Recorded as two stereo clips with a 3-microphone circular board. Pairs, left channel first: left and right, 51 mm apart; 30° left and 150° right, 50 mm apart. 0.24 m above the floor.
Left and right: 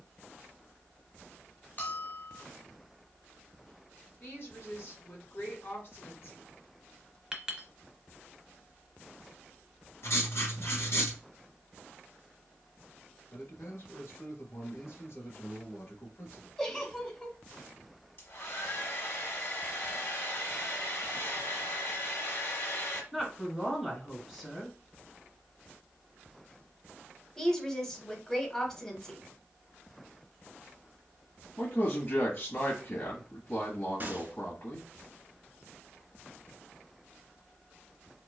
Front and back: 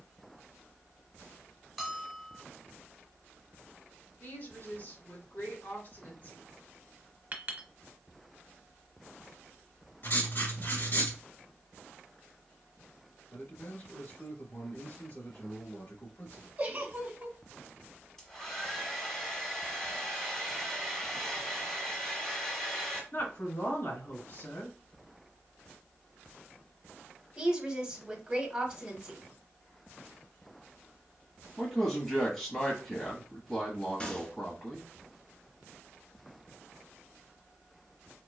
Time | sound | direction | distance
1.8 | a bell | 120° left | 1.5 m
4.2 | a woman speaking | 60° left | 2 m
7.3 | a clink | 150° right | 0.8 m
10.0 | writing | 70° left | 1.9 m
13.3 | a man speaking | 65° left | 1.9 m
16.6 | a giggle | 165° left | 1.0 m
18.2 | a hair dryer | 105° left | 1.3 m
23.1 | a woman speaking | 5° left | 2.5 m
27.4 | a woman speaking | 160° left | 1.1 m
31.6 | a man speaking | 100° left | 1.2 m
34.0 | a gunshot | 40° right | 1.1 m